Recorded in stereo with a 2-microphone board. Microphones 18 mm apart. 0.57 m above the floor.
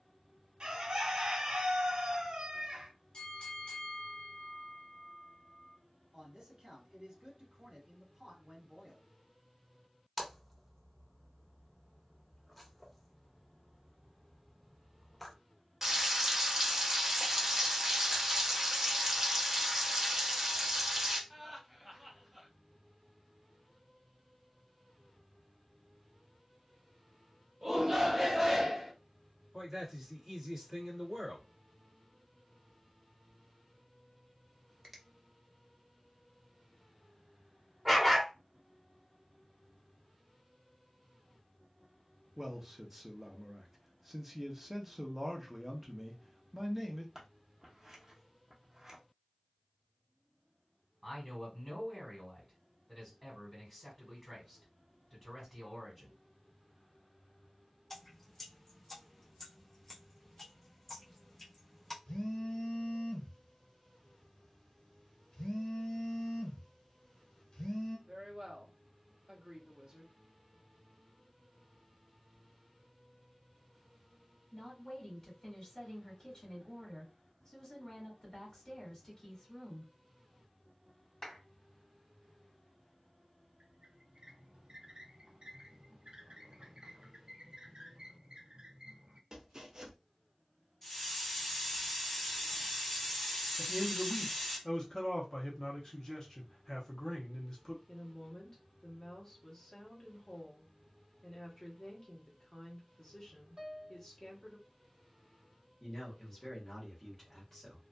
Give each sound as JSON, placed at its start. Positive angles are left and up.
{"t": 0.6, "sound": "a bird", "side_deg": -80, "distance_m": 0.7}
{"t": 3.1, "sound": "a bell", "side_deg": 60, "distance_m": 1.0}
{"t": 6.1, "sound": "a man speaking", "side_deg": -45, "distance_m": 1.4}
{"t": 10.2, "sound": "a splash", "side_deg": 5, "distance_m": 0.7}
{"t": 15.8, "sound": "frying", "side_deg": -25, "distance_m": 0.8}
{"t": 21.3, "sound": "laughter", "side_deg": -5, "distance_m": 0.7}
{"t": 27.6, "sound": "a shout", "side_deg": -20, "distance_m": 0.7}
{"t": 29.5, "sound": "a man speaking", "side_deg": -30, "distance_m": 1.4}
{"t": 34.8, "sound": "a finger snap", "side_deg": -5, "distance_m": 0.7}
{"t": 37.9, "sound": "a dog barking", "side_deg": 0, "distance_m": 1.1}
{"t": 42.4, "sound": "a man speaking", "side_deg": -15, "distance_m": 0.7}
{"t": 47.1, "sound": "scissors", "side_deg": -25, "distance_m": 0.8}
{"t": 51.0, "sound": "a man speaking", "side_deg": 0, "distance_m": 1.5}
{"t": 57.9, "sound": "dripping", "side_deg": 15, "distance_m": 0.8}
{"t": 62.0, "sound": "a phone buzzing", "side_deg": 75, "distance_m": 0.9}
{"t": 68.1, "sound": "a woman speaking", "side_deg": -40, "distance_m": 0.8}
{"t": 74.5, "sound": "a woman speaking", "side_deg": 30, "distance_m": 1.6}
{"t": 81.2, "sound": "a clap", "side_deg": 35, "distance_m": 1.6}
{"t": 83.6, "sound": "a squeak", "side_deg": -70, "distance_m": 0.6}
{"t": 89.3, "sound": "chopping", "side_deg": -35, "distance_m": 0.5}
{"t": 90.8, "sound": "a hiss", "side_deg": 5, "distance_m": 1.3}
{"t": 93.6, "sound": "a man speaking", "side_deg": 30, "distance_m": 0.7}
{"t": 97.9, "sound": "a woman speaking", "side_deg": 30, "distance_m": 1.0}
{"t": 103.6, "sound": "a piano", "side_deg": -65, "distance_m": 0.7}
{"t": 105.8, "sound": "a man speaking", "side_deg": 15, "distance_m": 1.2}